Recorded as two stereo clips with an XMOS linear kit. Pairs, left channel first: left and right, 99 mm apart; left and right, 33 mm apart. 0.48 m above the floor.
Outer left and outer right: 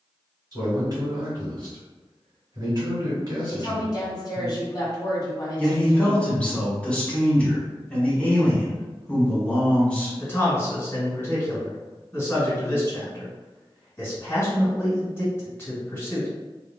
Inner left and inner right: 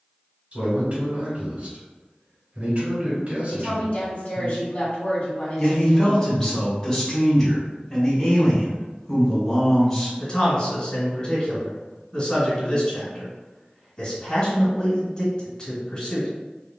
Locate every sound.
0.5 s a man speaking: 50° right (ahead or behind), 1.9 m
3.5 s a woman speaking: 40° left (ahead or behind), 1.3 m
5.6 s a man speaking: 10° left (ahead or behind), 1.1 m
10.2 s a man speaking: 20° left (ahead or behind), 1.6 m